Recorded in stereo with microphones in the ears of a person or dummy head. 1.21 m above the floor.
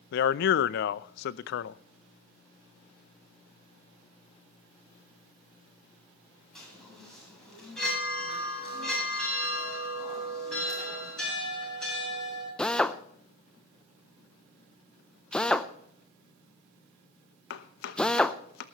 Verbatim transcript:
"They are nearer now," said the colonel.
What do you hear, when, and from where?
0.1 s a man speaking: 65° left (ahead or behind), 0.6 m
6.5 s a chime: 5° left (ahead or behind), 9 m
12.6 s a drill: 5° left (ahead or behind), 0.6 m
17.5 s chopping: 65° left (ahead or behind), 0.9 m